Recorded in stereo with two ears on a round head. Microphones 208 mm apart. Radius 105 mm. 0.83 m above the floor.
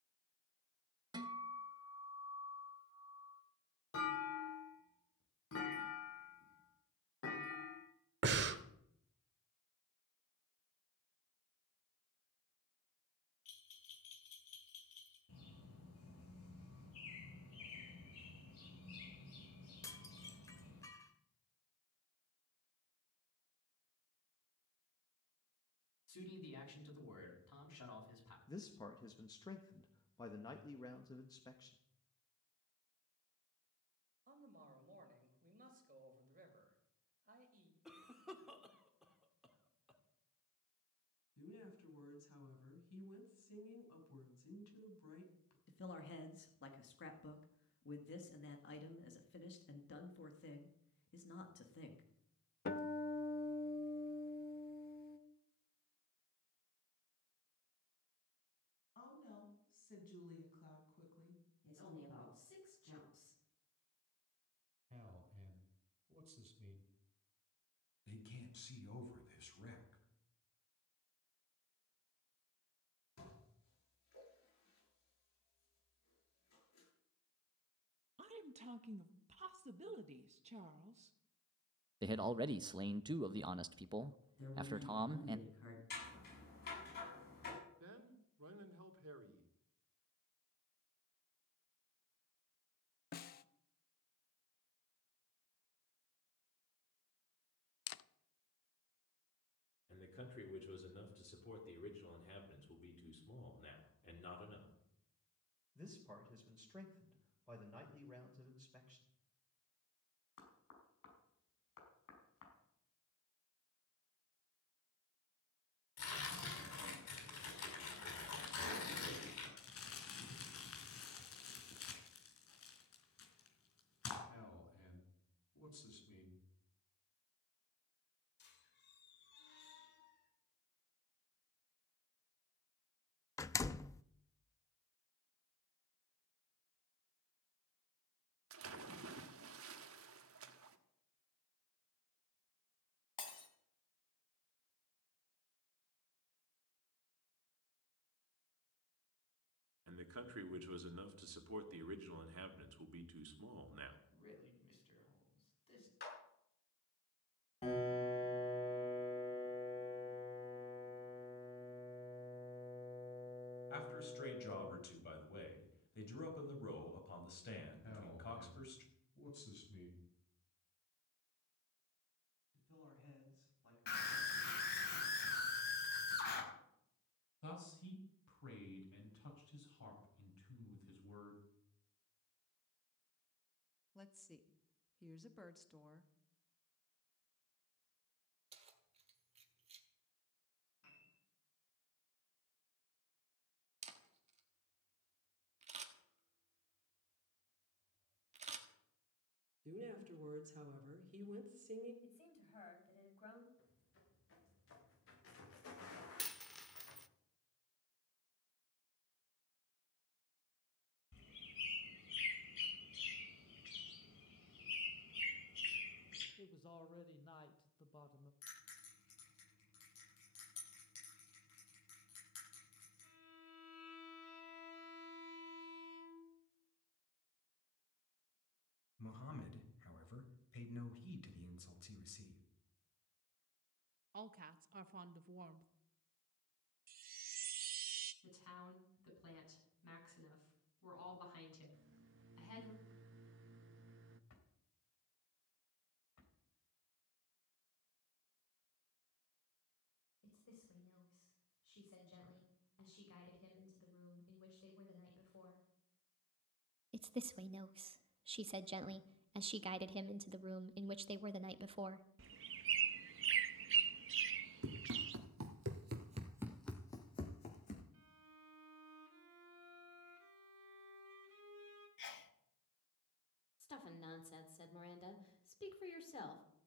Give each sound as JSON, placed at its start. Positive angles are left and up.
{"t": 1.1, "sound": "a guitar", "side_deg": -20, "distance_m": 1.6}
{"t": 3.9, "sound": "a clunk", "side_deg": 70, "distance_m": 6.0}
{"t": 8.2, "sound": "breathing", "side_deg": -45, "distance_m": 1.1}
{"t": 13.4, "sound": "a bell", "side_deg": 70, "distance_m": 5.0}
{"t": 15.3, "sound": "a bird", "side_deg": 70, "distance_m": 7.5}
{"t": 19.8, "sound": "dishes clattering", "side_deg": 15, "distance_m": 2.0}
{"t": 26.1, "sound": "a man speaking", "side_deg": 80, "distance_m": 6.5}
{"t": 28.5, "sound": "a man speaking", "side_deg": 15, "distance_m": 1.1}
{"t": 34.3, "sound": "a man speaking", "side_deg": -40, "distance_m": 4.0}
{"t": 37.9, "sound": "a cough", "side_deg": 0, "distance_m": 2.5}
{"t": 41.4, "sound": "a woman speaking", "side_deg": 80, "distance_m": 5.5}
{"t": 45.7, "sound": "a man speaking", "side_deg": 50, "distance_m": 1.7}
{"t": 52.6, "sound": "a guitar", "side_deg": 40, "distance_m": 1.2}
{"t": 59.0, "sound": "a woman speaking", "side_deg": 40, "distance_m": 5.5}
{"t": 61.6, "sound": "a woman speaking", "side_deg": 55, "distance_m": 9.0}
{"t": 64.9, "sound": "a man speaking", "side_deg": -30, "distance_m": 3.5}
{"t": 68.1, "sound": "a man speaking", "side_deg": 50, "distance_m": 5.5}
{"t": 73.2, "sound": "dishes clattering", "side_deg": 85, "distance_m": 9.5}
{"t": 78.2, "sound": "a woman speaking", "side_deg": -30, "distance_m": 0.9}
{"t": 82.0, "sound": "a man speaking", "side_deg": -20, "distance_m": 0.5}
{"t": 84.4, "sound": "a man speaking", "side_deg": 80, "distance_m": 6.5}
{"t": 85.9, "sound": "scissors", "side_deg": 45, "distance_m": 8.0}
{"t": 87.8, "sound": "a man speaking", "side_deg": -65, "distance_m": 1.8}
{"t": 93.1, "sound": "a snare drum", "side_deg": 40, "distance_m": 0.6}
{"t": 97.9, "sound": "a camera shutter", "side_deg": 60, "distance_m": 0.6}
{"t": 99.9, "sound": "a man speaking", "side_deg": 30, "distance_m": 3.0}
{"t": 105.8, "sound": "a man speaking", "side_deg": 0, "distance_m": 3.0}
{"t": 110.4, "sound": "knocking", "side_deg": 60, "distance_m": 5.0}
{"t": 116.0, "sound": "tearing paper", "side_deg": 70, "distance_m": 5.5}
{"t": 119.6, "sound": "crumpling", "side_deg": 70, "distance_m": 4.0}
{"t": 124.3, "sound": "a man speaking", "side_deg": 80, "distance_m": 7.0}
{"t": 128.4, "sound": "a squeak", "side_deg": 50, "distance_m": 2.5}
{"t": 133.4, "sound": "a door slam", "side_deg": 15, "distance_m": 0.5}
{"t": 138.5, "sound": "a splash", "side_deg": -60, "distance_m": 1.3}
{"t": 143.2, "sound": "breaking glass", "side_deg": 20, "distance_m": 2.5}
{"t": 149.9, "sound": "a man speaking", "side_deg": -70, "distance_m": 2.0}
{"t": 154.1, "sound": "a man speaking", "side_deg": 25, "distance_m": 5.5}
{"t": 156.0, "sound": "a clap", "side_deg": 45, "distance_m": 7.0}
{"t": 157.6, "sound": "a piano", "side_deg": 25, "distance_m": 4.5}
{"t": 163.7, "sound": "a man speaking", "side_deg": 45, "distance_m": 5.0}
{"t": 167.8, "sound": "a man speaking", "side_deg": 50, "distance_m": 5.0}
{"t": 172.5, "sound": "a man speaking", "side_deg": 70, "distance_m": 5.5}
{"t": 173.9, "sound": "a scream", "side_deg": 45, "distance_m": 5.0}
{"t": 177.4, "sound": "a man speaking", "side_deg": 70, "distance_m": 4.0}
{"t": 183.9, "sound": "a woman speaking", "side_deg": 0, "distance_m": 1.0}
{"t": 188.5, "sound": "keys jangling", "side_deg": -25, "distance_m": 1.5}
{"t": 190.8, "sound": "a piano", "side_deg": 70, "distance_m": 9.5}
{"t": 193.8, "sound": "a camera shutter", "side_deg": -30, "distance_m": 1.7}
{"t": 199.7, "sound": "a woman speaking", "side_deg": -35, "distance_m": 3.0}
{"t": 202.0, "sound": "a woman speaking", "side_deg": 30, "distance_m": 6.5}
{"t": 203.6, "sound": "footsteps", "side_deg": 55, "distance_m": 7.0}
{"t": 206.2, "sound": "a dropped coin", "side_deg": 0, "distance_m": 0.9}
{"t": 211.1, "sound": "a bird", "side_deg": 55, "distance_m": 5.0}
{"t": 216.4, "sound": "a man speaking", "side_deg": 20, "distance_m": 1.0}
{"t": 218.4, "sound": "a bell", "side_deg": 70, "distance_m": 9.5}
{"t": 223.0, "sound": "a violin", "side_deg": 70, "distance_m": 6.0}
{"t": 229.0, "sound": "a man speaking", "side_deg": 60, "distance_m": 3.5}
{"t": 234.1, "sound": "a woman speaking", "side_deg": -40, "distance_m": 0.8}
{"t": 236.9, "sound": "a chime", "side_deg": -40, "distance_m": 0.8}
{"t": 238.2, "sound": "a woman speaking", "side_deg": 75, "distance_m": 8.5}
{"t": 241.7, "sound": "a microwave", "side_deg": -55, "distance_m": 0.8}
{"t": 244.3, "sound": "a drawer", "side_deg": 85, "distance_m": 3.0}
{"t": 250.2, "sound": "a woman speaking", "side_deg": 75, "distance_m": 3.5}
{"t": 256.9, "sound": "a woman speaking", "side_deg": -25, "distance_m": 0.8}
{"t": 262.2, "sound": "a bird", "side_deg": -55, "distance_m": 0.7}
{"t": 264.6, "sound": "running footsteps", "side_deg": -70, "distance_m": 2.5}
{"t": 267.9, "sound": "a violin", "side_deg": -70, "distance_m": 2.5}
{"t": 272.0, "sound": "a sneeze", "side_deg": 50, "distance_m": 1.4}
{"t": 273.6, "sound": "a woman speaking", "side_deg": 25, "distance_m": 2.5}